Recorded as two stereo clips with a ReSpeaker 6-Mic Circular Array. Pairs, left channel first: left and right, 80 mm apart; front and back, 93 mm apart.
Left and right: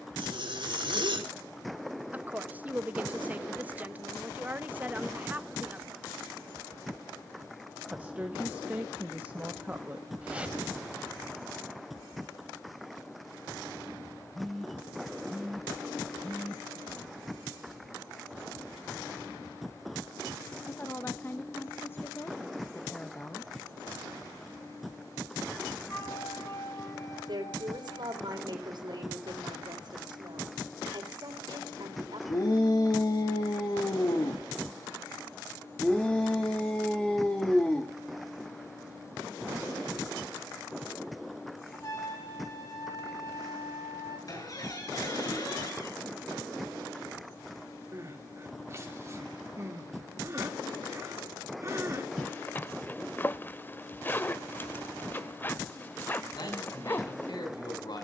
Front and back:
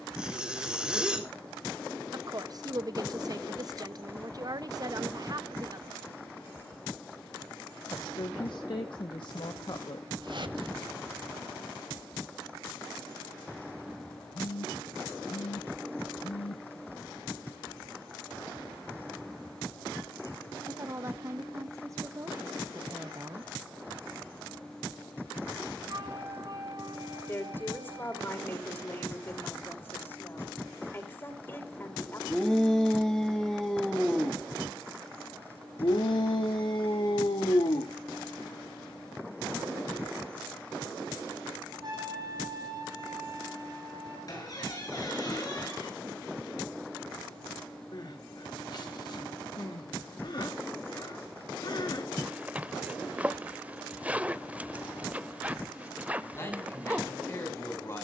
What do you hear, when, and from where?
0.2 s a zipper: 100° right, 3.5 m
2.1 s a woman speaking: 155° right, 0.8 m
7.9 s a woman speaking: 25° right, 1.1 m
10.2 s a whoosh: 165° right, 1.2 m
14.3 s a phone buzzing: straight ahead, 1.1 m
20.7 s a woman speaking: 140° left, 0.8 m
25.9 s a flute: 135° left, 5 m
27.3 s a woman speaking: 65° right, 4 m
32.3 s a shout: 80° left, 1.6 m
35.8 s a shout: 15° left, 2 m
41.7 s a trumpet: 135° left, 7.5 m
44.3 s a squeak: 45° left, 7.5 m
47.9 s crying: 35° right, 2.5 m
52.2 s a zipper: 120° left, 0.7 m
56.3 s a man speaking: 60° left, 6 m